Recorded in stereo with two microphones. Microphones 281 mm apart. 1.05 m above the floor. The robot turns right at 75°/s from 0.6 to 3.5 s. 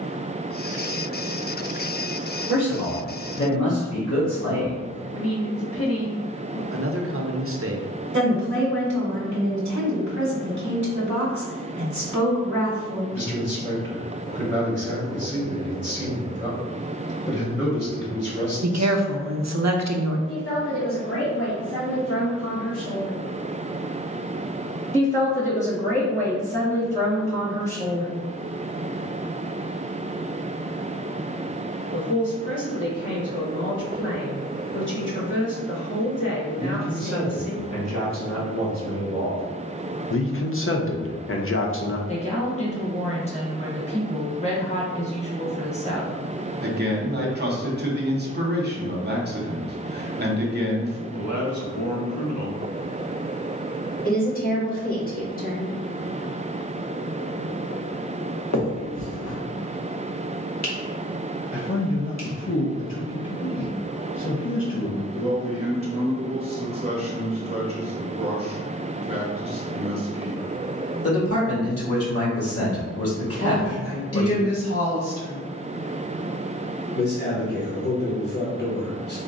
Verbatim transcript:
First of all, there must be good sleighing. I mean, it's a pity. Another common mistake. Then the play went on, and an attendant presently came to the box and spoke wrathfully. Mister Inspector could not exactly say that he had seen the gun, but had noticed that it was rusty. Be careful in selecting your... He felt that it was a great weight suddenly thrown upon her shoulder. He felt that it was a great weight suddenly thrown upon her shoulder. The horse presently came to a large plain, which he traversed the whole day without seeing a single... and Jackson at once drove off. Lee consented, and Jackson... They galloped into Warrenton, where the people, red-hot as usual for the South. Again, I trusted to the inspiration of accident, and again... The lad is a born criminal. It is a terrible fate to be returned. I find you're not the fool that took you to me. So here's to him. Well, for you, tumble successions, touches of brush, cactus, and mesquite. The department into which Mike was sent was the cash. Oh, my dear Miss Hollister. Miss Abigail, open the front door.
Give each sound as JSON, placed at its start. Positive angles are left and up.
{"t": 2.5, "sound": "a man speaking", "azimuth_deg": -20, "distance_m": 1.7}
{"t": 5.2, "sound": "a woman speaking", "side_deg": 55, "distance_m": 1.0}
{"t": 6.7, "sound": "a man speaking", "side_deg": -50, "distance_m": 0.6}
{"t": 8.1, "sound": "a woman speaking", "side_deg": -45, "distance_m": 0.9}
{"t": 13.1, "sound": "a man speaking", "side_deg": 10, "distance_m": 0.9}
{"t": 18.6, "sound": "a woman speaking", "side_deg": -70, "distance_m": 0.5}
{"t": 20.3, "sound": "a woman speaking", "side_deg": 50, "distance_m": 1.0}
{"t": 24.9, "sound": "a woman speaking", "side_deg": 25, "distance_m": 1.2}
{"t": 31.9, "sound": "a man speaking", "side_deg": 45, "distance_m": 2.0}
{"t": 36.6, "sound": "a man speaking", "side_deg": 70, "distance_m": 1.6}
{"t": 40.1, "sound": "a man speaking", "side_deg": 50, "distance_m": 0.6}
{"t": 42.1, "sound": "a woman speaking", "side_deg": 25, "distance_m": 1.1}
{"t": 46.6, "sound": "a man speaking", "side_deg": -35, "distance_m": 0.9}
{"t": 51.1, "sound": "a man speaking", "side_deg": 80, "distance_m": 1.1}
{"t": 54.0, "sound": "a woman speaking", "side_deg": 30, "distance_m": 1.2}
{"t": 58.5, "sound": "a finger snap", "side_deg": 70, "distance_m": 0.9}
{"t": 61.5, "sound": "a man speaking", "side_deg": 45, "distance_m": 0.6}
{"t": 65.1, "sound": "a man speaking", "side_deg": -20, "distance_m": 0.8}
{"t": 71.0, "sound": "a man speaking", "side_deg": 55, "distance_m": 1.8}
{"t": 73.4, "sound": "a woman speaking", "side_deg": 60, "distance_m": 1.4}
{"t": 77.0, "sound": "a man speaking", "side_deg": 40, "distance_m": 0.9}